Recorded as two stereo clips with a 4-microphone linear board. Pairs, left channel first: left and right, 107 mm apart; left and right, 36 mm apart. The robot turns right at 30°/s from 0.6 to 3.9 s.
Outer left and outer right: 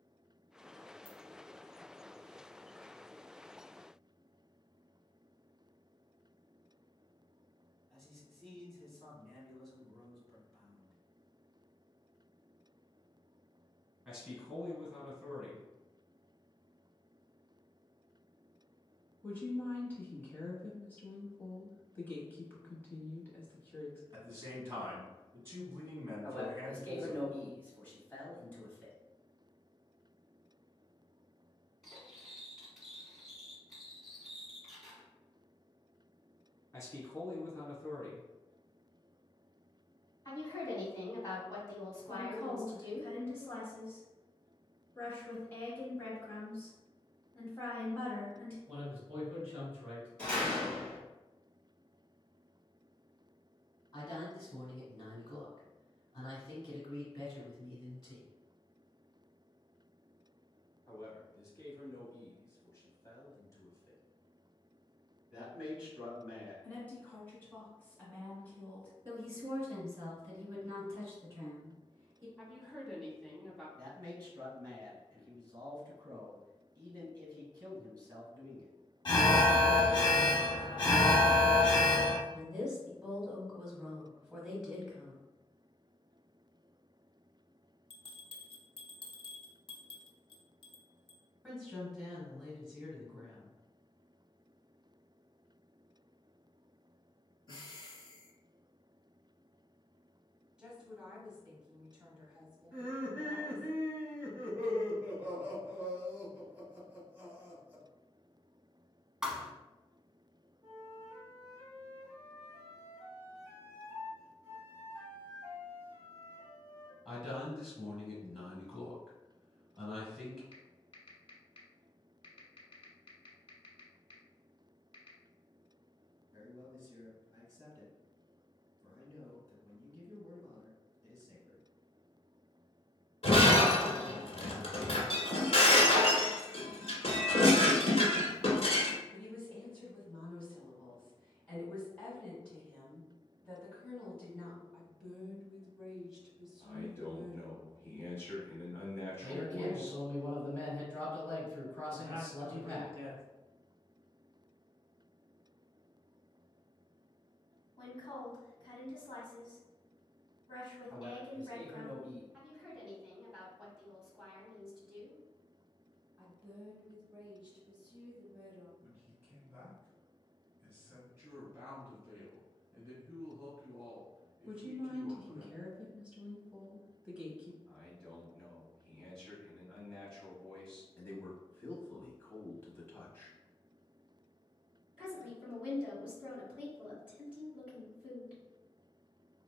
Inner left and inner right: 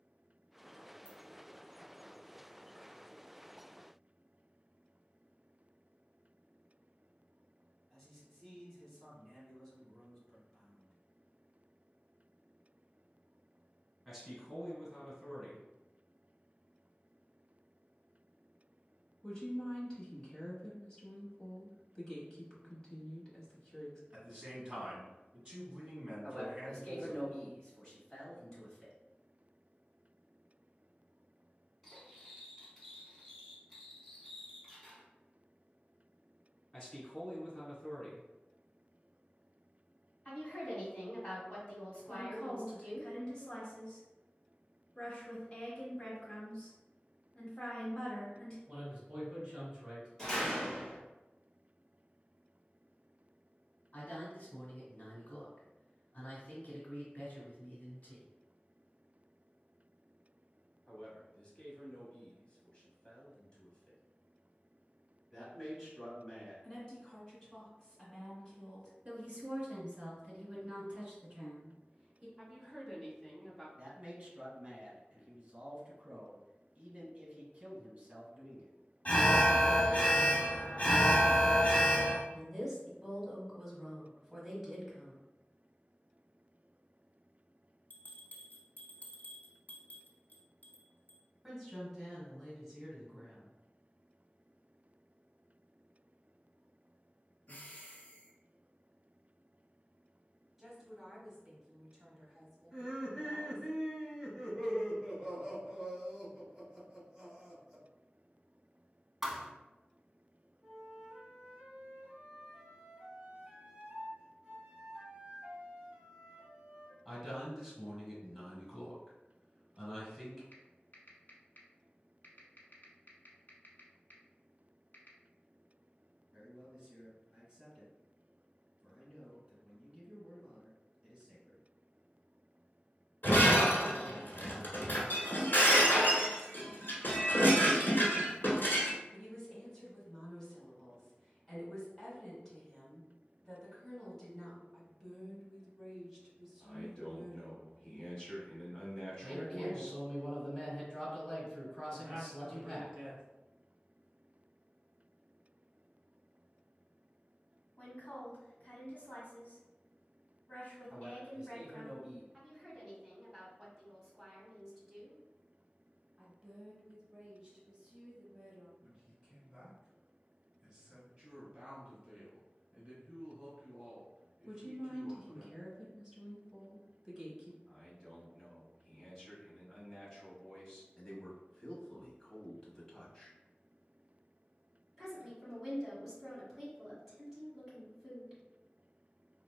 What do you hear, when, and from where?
1.1 s a ringtone: 70° right (ahead or behind), 1.8 m
7.9 s a man speaking: 5° left (ahead or behind), 1.6 m
14.1 s a man speaking: centre (ahead or behind), 1.7 m
19.2 s a woman speaking: 15° left (ahead or behind), 1.0 m
24.1 s a man speaking: 25° right (ahead or behind), 1.9 m
26.2 s a man speaking: 15° left (ahead or behind), 1.5 m
31.8 s cutlery clinking: centre (ahead or behind), 1.3 m
36.7 s a man speaking: 30° left (ahead or behind), 1.7 m
40.2 s a woman speaking: 35° left (ahead or behind), 1.8 m
42.1 s a woman speaking: 25° left (ahead or behind), 1.1 m
48.7 s a man speaking: 20° right (ahead or behind), 1.6 m
50.2 s a door slam: 10° left (ahead or behind), 1.8 m
53.9 s a man speaking: 40° left (ahead or behind), 1.6 m
60.9 s a man speaking: 30° left (ahead or behind), 1.2 m
65.3 s a man speaking: 10° right (ahead or behind), 1.4 m
66.6 s a woman speaking: 15° left (ahead or behind), 1.7 m
69.0 s a woman speaking: 30° right (ahead or behind), 1.9 m
72.4 s a woman speaking: centre (ahead or behind), 1.5 m
73.8 s a man speaking: 35° right (ahead or behind), 1.1 m
79.0 s an alarm: 45° left (ahead or behind), 0.8 m
82.3 s a woman speaking: 5° right (ahead or behind), 1.3 m
87.9 s a bell: 60° left (ahead or behind), 0.7 m
91.4 s a woman speaking: centre (ahead or behind), 1.6 m
97.5 s breathing: 50° left (ahead or behind), 0.9 m
100.6 s a woman speaking: 10° right (ahead or behind), 1.2 m
102.7 s laughter: 20° right (ahead or behind), 1.1 m
109.2 s a thud: 5° right (ahead or behind), 0.6 m
110.6 s a flute: 30° right (ahead or behind), 1.1 m
117.0 s a man speaking: 5° right (ahead or behind), 1.5 m
120.5 s typing on a keyboard: 60° left (ahead or behind), 0.8 m
126.3 s a man speaking: 30° right (ahead or behind), 1.6 m
133.2 s breaking glass: 75° left (ahead or behind), 1.1 m
139.1 s a woman speaking: 10° left (ahead or behind), 1.9 m
144.7 s a woman speaking: 5° right (ahead or behind), 1.1 m
146.6 s a man speaking: 20° left (ahead or behind), 1.2 m
149.2 s a man speaking: 20° left (ahead or behind), 1.5 m
151.9 s a man speaking: 30° right (ahead or behind), 1.4 m
157.8 s a woman speaking: 40° left (ahead or behind), 1.8 m
160.9 s a man speaking: 15° right (ahead or behind), 1.1 m
162.3 s a woman speaking: 5° right (ahead or behind), 1.7 m
166.2 s a woman speaking: 15° right (ahead or behind), 1.0 m
168.8 s a man speaking: 20° right (ahead or behind), 1.6 m
171.1 s a woman speaking: 25° right (ahead or behind), 1.1 m
174.4 s a woman speaking: 10° right (ahead or behind), 1.0 m
177.7 s a man speaking: 5° left (ahead or behind), 1.5 m
181.0 s a man speaking: 20° left (ahead or behind), 1.0 m
185.0 s a woman speaking: 15° right (ahead or behind), 1.8 m